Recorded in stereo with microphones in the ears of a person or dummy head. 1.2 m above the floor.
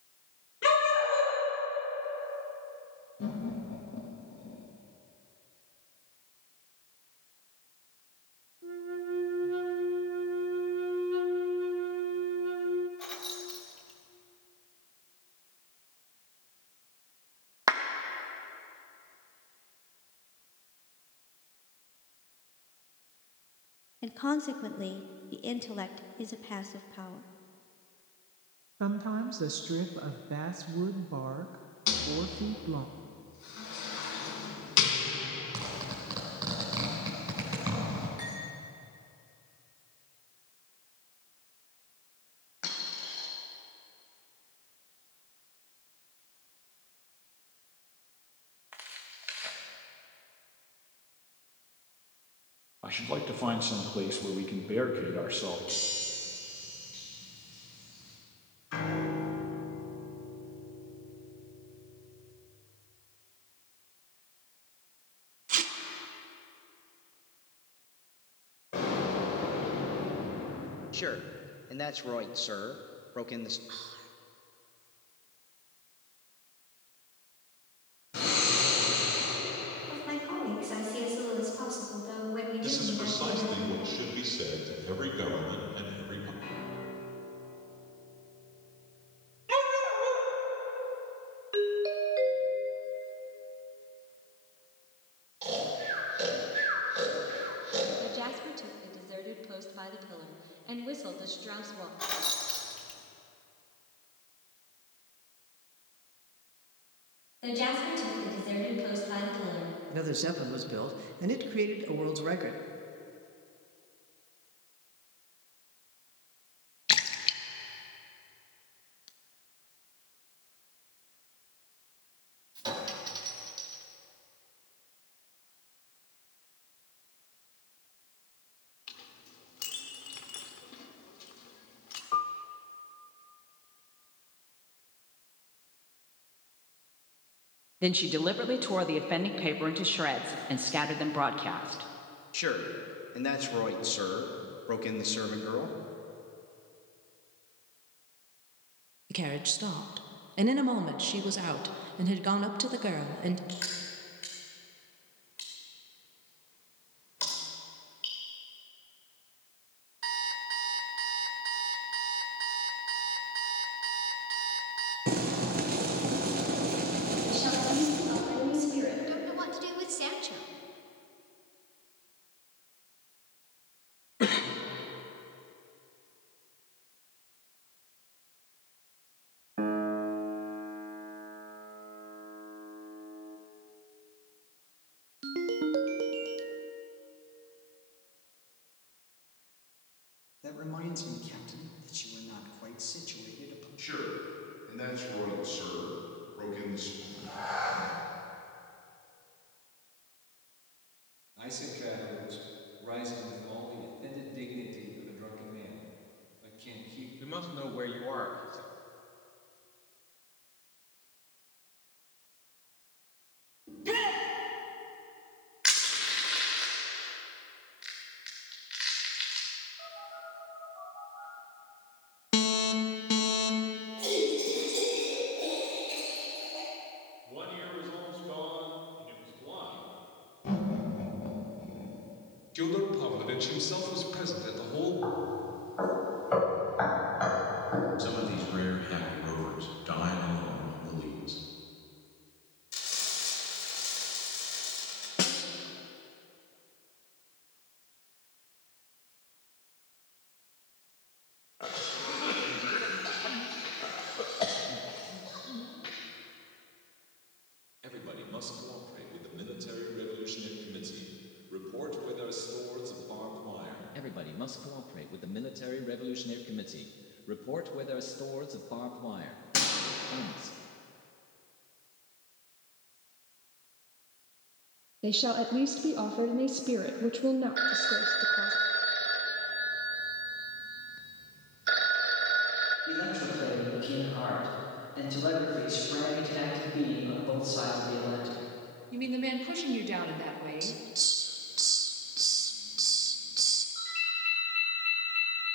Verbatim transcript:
And consequently, the intellect is a passive power. Sometimes a strip of basswood bark, four feet long. I should like to find some place where we can barricade ourselves. Sure, and that's right, sir. Broke in this... Every government and every public. So Jasper took the deserted post by the pillar and whistled as Strauss walked. So Jasper took the deserted post by the pillar. Another Zeppelin was built, and it created a world's record. Then she deliberately tore the offending paper into shreds and scattered them broadcast. Sure, and that's right, sir. Broke in the servant girl. The carriage stopped, and in a moment she was out and had gone up to the girl and... That reminds me, Captain, that you were not quite situated upon... Sure, and that's right, sir. Broke in the spoon. Nice and travelers, rising with all the offended dignity of a drunken man, but can't keep... We must know where you are, sir. Fyodor Pavlovich himself was present at the whole... Some of these rare happy rovers die alone in the leaves. Everybody must cooperate with the Military Revolutionary Committee. Report where there are swords of barbed wire. Everybody must cooperate with the Military Revolutionary Committee. Report where there are swords of barbed wire. Thanks. They shall at least be offered in a spirit which will not disgrace the cause. The electroplay became an art, and telegraphy sprang into active being on both sides of the Atlantic. You mean the man pushing you down in that way?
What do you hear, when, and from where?
0.6 s a dog barking: 75° left (ahead or behind), 7 m
3.2 s laughter: 55° left (ahead or behind), 1.8 m
8.6 s a flute: 65° right (ahead or behind), 0.9 m
13.0 s keys jangling: centre (ahead or behind), 1.8 m
17.7 s a clap: 20° right (ahead or behind), 0.9 m
24.0 s a woman speaking: 15° left (ahead or behind), 0.6 m
28.8 s a woman speaking: 75° right (ahead or behind), 0.5 m
31.9 s a rattle: 70° left (ahead or behind), 3 m
35.5 s a zipper: 25° right (ahead or behind), 3 m
38.2 s cutlery clinking: 20° right (ahead or behind), 2.5 m
42.6 s a dropped coin: 55° left (ahead or behind), 3 m
48.7 s tearing paper: 10° right (ahead or behind), 1.4 m
52.8 s a man speaking: 10° right (ahead or behind), 1.6 m
55.7 s a chime: 10° left (ahead or behind), 6 m
58.7 s a piano: 75° left (ahead or behind), 3.5 m
65.5 s tape being pulled: 40° right (ahead or behind), 0.8 m
68.7 s an explosion: 50° left (ahead or behind), 3.5 m
70.9 s a man speaking: 15° left (ahead or behind), 0.8 m
73.7 s whispering: 65° right (ahead or behind), 0.9 m
78.1 s snoring: 65° left (ahead or behind), 6 m
79.9 s a woman speaking: 5° right (ahead or behind), 5.5 m
82.6 s a man speaking: 25° right (ahead or behind), 3 m
86.4 s a piano: 65° left (ahead or behind), 6 m
89.5 s a dog barking: 45° right (ahead or behind), 2.5 m
91.5 s a doorbell: 20° right (ahead or behind), 0.9 m
95.4 s snoring: 40° right (ahead or behind), 3 m
98.0 s a woman speaking: 25° right (ahead or behind), 1.8 m
102.0 s keys jangling: 5° left (ahead or behind), 2 m
107.4 s a woman speaking: 60° left (ahead or behind), 6 m
109.9 s a man speaking: 65° right (ahead or behind), 0.8 m
116.9 s a splash: 25° left (ahead or behind), 0.8 m
122.5 s a clink: 25° right (ahead or behind), 1.8 m
128.9 s a clink: 45° left (ahead or behind), 1.7 m
132.1 s a piano: 20° left (ahead or behind), 0.5 m
137.8 s a woman speaking: 10° right (ahead or behind), 0.9 m
142.3 s a man speaking: 80° left, 1.5 m
149.1 s a woman speaking: 35° right (ahead or behind), 0.6 m
153.5 s crushing: 10° left (ahead or behind), 2.5 m
160.0 s an alarm clock: 65° right (ahead or behind), 1.1 m
165.1 s boiling: 45° right (ahead or behind), 1.0 m
167.2 s a woman speaking: 50° right (ahead or behind), 6.5 m
169.1 s a woman speaking: 75° right (ahead or behind), 1.5 m
174.2 s a cough: 50° left (ahead or behind), 1.0 m
179.6 s a piano: 40° right (ahead or behind), 0.8 m
185.2 s a ringtone: 55° right (ahead or behind), 0.5 m
190.4 s a man speaking: 55° left (ahead or behind), 2 m
193.8 s a man speaking: 90° left, 6.5 m
197.0 s a cat meowing: 5° right (ahead or behind), 4 m
201.4 s a man speaking: 55° right (ahead or behind), 3 m
207.2 s a man speaking: 15° left (ahead or behind), 1.4 m
213.7 s a shout: 20° right (ahead or behind), 2.5 m
215.6 s crushing: 5° right (ahead or behind), 3 m
219.8 s a phone buzzing: 35° right (ahead or behind), 7 m
222.3 s an alarm: 80° left, 1.4 m
224.0 s a splash: 25° right (ahead or behind), 6.5 m
227.2 s a man speaking: 40° right (ahead or behind), 4.5 m
230.4 s laughter: 45° left (ahead or behind), 3 m
232.6 s a man speaking: 60° left (ahead or behind), 3.5 m
235.0 s knocking: 10° left (ahead or behind), 7 m
238.0 s a man speaking: 80° left, 5.5 m
242.7 s frying: 85° left, 5 m
245.2 s a snare drum: 55° left (ahead or behind), 0.8 m
251.6 s a cough: 30° left (ahead or behind), 1.4 m
257.8 s a man speaking: 65° right (ahead or behind), 3.5 m
263.9 s a man speaking: 45° left (ahead or behind), 0.8 m
269.5 s a gunshot: 70° left (ahead or behind), 6.5 m
275.0 s a woman speaking: 25° right (ahead or behind), 0.6 m
277.6 s a phone ringing: 60° right (ahead or behind), 0.8 m
282.9 s a man speaking: 75° left (ahead or behind), 3 m
288.9 s a woman speaking: 55° right (ahead or behind), 1.4 m
290.6 s a hiss: 20° right (ahead or behind), 1.0 m
293.8 s a ringtone: 55° right (ahead or behind), 4 m